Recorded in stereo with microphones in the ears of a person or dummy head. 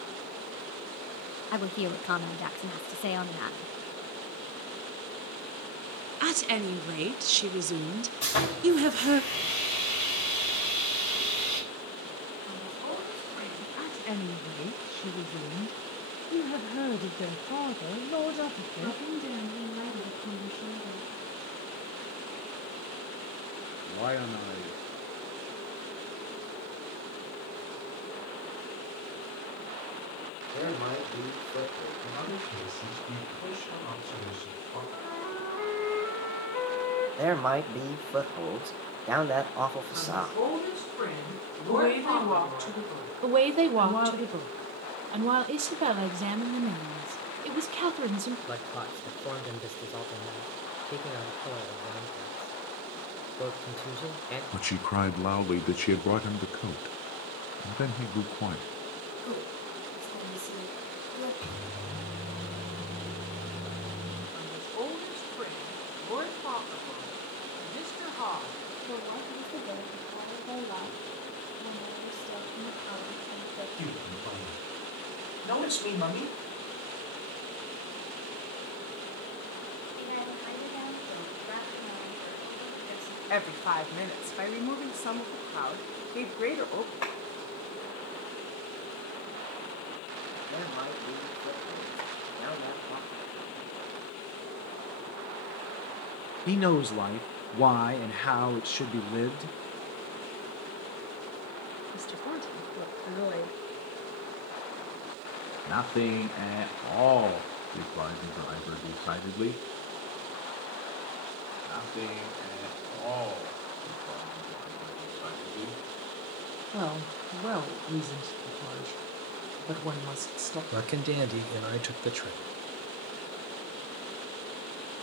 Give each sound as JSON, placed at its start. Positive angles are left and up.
{"t": 1.5, "sound": "a woman speaking", "side_deg": 70, "distance_m": 0.5}
{"t": 6.2, "sound": "a woman speaking", "side_deg": -40, "distance_m": 0.7}
{"t": 8.2, "sound": "sawing", "side_deg": 80, "distance_m": 5.0}
{"t": 12.5, "sound": "a woman speaking", "side_deg": 70, "distance_m": 5.5}
{"t": 13.8, "sound": "a woman speaking", "side_deg": 50, "distance_m": 0.6}
{"t": 18.8, "sound": "a woman speaking", "side_deg": 70, "distance_m": 8.0}
{"t": 23.9, "sound": "a man speaking", "side_deg": 50, "distance_m": 0.8}
{"t": 30.5, "sound": "a man speaking", "side_deg": 70, "distance_m": 3.0}
{"t": 32.0, "sound": "a man speaking", "side_deg": 80, "distance_m": 6.0}
{"t": 34.9, "sound": "a flute", "side_deg": 50, "distance_m": 1.8}
{"t": 37.2, "sound": "a man speaking", "side_deg": -15, "distance_m": 0.9}
{"t": 39.9, "sound": "a woman speaking", "side_deg": 70, "distance_m": 5.0}
{"t": 41.7, "sound": "a woman speaking", "side_deg": 85, "distance_m": 3.0}
{"t": 43.2, "sound": "a woman speaking", "side_deg": -35, "distance_m": 0.7}
{"t": 48.5, "sound": "a man speaking", "side_deg": 10, "distance_m": 0.9}
{"t": 54.5, "sound": "a man speaking", "side_deg": 45, "distance_m": 0.6}
{"t": 59.2, "sound": "a woman speaking", "side_deg": 70, "distance_m": 6.5}
{"t": 61.4, "sound": "a microwave", "side_deg": 85, "distance_m": 7.0}
{"t": 64.3, "sound": "a woman speaking", "side_deg": 10, "distance_m": 2.5}
{"t": 68.9, "sound": "a woman speaking", "side_deg": 25, "distance_m": 2.5}
{"t": 73.8, "sound": "a man speaking", "side_deg": 85, "distance_m": 4.5}
{"t": 80.0, "sound": "a woman speaking", "side_deg": 75, "distance_m": 6.0}
{"t": 83.3, "sound": "a woman speaking", "side_deg": 50, "distance_m": 1.2}
{"t": 87.0, "sound": "a clap", "side_deg": 85, "distance_m": 3.5}
{"t": 90.5, "sound": "a man speaking", "side_deg": 70, "distance_m": 1.8}
{"t": 92.0, "sound": "a clap", "side_deg": 40, "distance_m": 2.5}
{"t": 96.5, "sound": "a man speaking", "side_deg": 50, "distance_m": 0.5}
{"t": 101.9, "sound": "a woman speaking", "side_deg": 50, "distance_m": 0.9}
{"t": 105.7, "sound": "a man speaking", "side_deg": 75, "distance_m": 0.9}
{"t": 111.6, "sound": "a man speaking", "side_deg": 5, "distance_m": 2.0}
{"t": 116.7, "sound": "a woman speaking", "side_deg": -15, "distance_m": 1.0}
{"t": 120.7, "sound": "a man speaking", "side_deg": -70, "distance_m": 0.6}